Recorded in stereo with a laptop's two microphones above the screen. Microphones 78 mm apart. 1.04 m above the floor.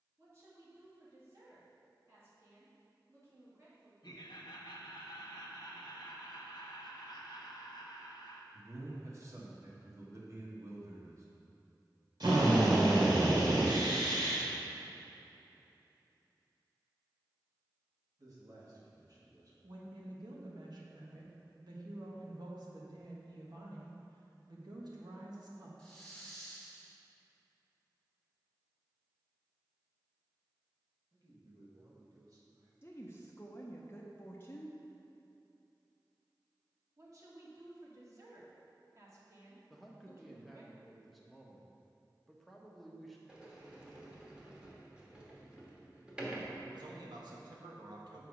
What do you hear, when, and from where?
0.2 s a woman speaking: 35° right (ahead or behind), 1.9 m
4.0 s laughter: 65° left (ahead or behind), 1.1 m
8.5 s a man speaking: 40° right (ahead or behind), 1.7 m
12.2 s a drill: 65° right (ahead or behind), 2.5 m
18.2 s a man speaking: 50° right (ahead or behind), 1.5 m
19.6 s a woman speaking: 60° right (ahead or behind), 1.4 m
25.8 s a hiss: 10° left (ahead or behind), 1.1 m
31.1 s a man speaking: 50° right (ahead or behind), 1.5 m
32.8 s a woman speaking: 30° left (ahead or behind), 0.6 m
37.0 s a woman speaking: 45° right (ahead or behind), 1.8 m
39.7 s a man speaking: centre (ahead or behind), 1.2 m
43.3 s a sliding door: 15° right (ahead or behind), 1.0 m
46.7 s a man speaking: 65° right (ahead or behind), 1.2 m